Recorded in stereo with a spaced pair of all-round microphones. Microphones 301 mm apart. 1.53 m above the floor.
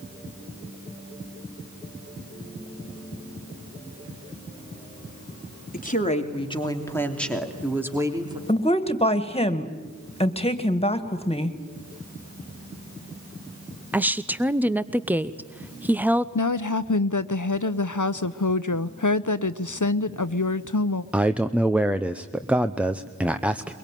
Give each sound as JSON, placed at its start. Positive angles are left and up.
{"t": 5.7, "sound": "a woman speaking", "side_deg": 30, "distance_m": 3.0}
{"t": 8.5, "sound": "a woman speaking", "side_deg": 20, "distance_m": 2.0}
{"t": 13.9, "sound": "a woman speaking", "side_deg": -5, "distance_m": 0.7}
{"t": 16.4, "sound": "a woman speaking", "side_deg": 80, "distance_m": 0.7}
{"t": 21.1, "sound": "a man speaking", "side_deg": -5, "distance_m": 0.7}